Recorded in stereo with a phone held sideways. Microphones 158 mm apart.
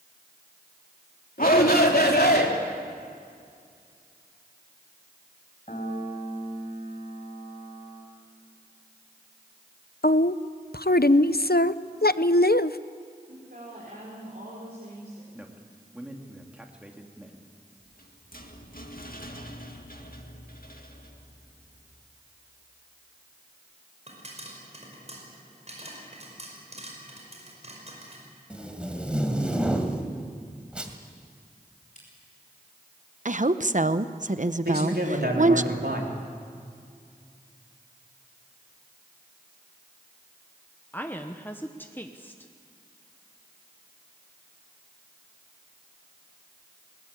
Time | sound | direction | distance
1.4 | a shout | 65° left (ahead or behind) | 3 m
5.7 | a piano | 45° left (ahead or behind) | 4.5 m
10.0 | a woman speaking | 80° left | 0.7 m
13.3 | a woman speaking | 70° right (ahead or behind) | 5 m
15.3 | a man speaking | 5° right (ahead or behind) | 2.5 m
17.8 | a rattle | 65° left (ahead or behind) | 2.0 m
24.1 | a pop | 45° right (ahead or behind) | 5.5 m
28.5 | tape being pulled | 5° right (ahead or behind) | 2 m
31.9 | a crack | 45° left (ahead or behind) | 9.5 m
33.2 | a woman speaking | 50° right (ahead or behind) | 0.8 m
34.6 | a man speaking | 85° right | 3.5 m
40.9 | a woman speaking | 10° left (ahead or behind) | 0.9 m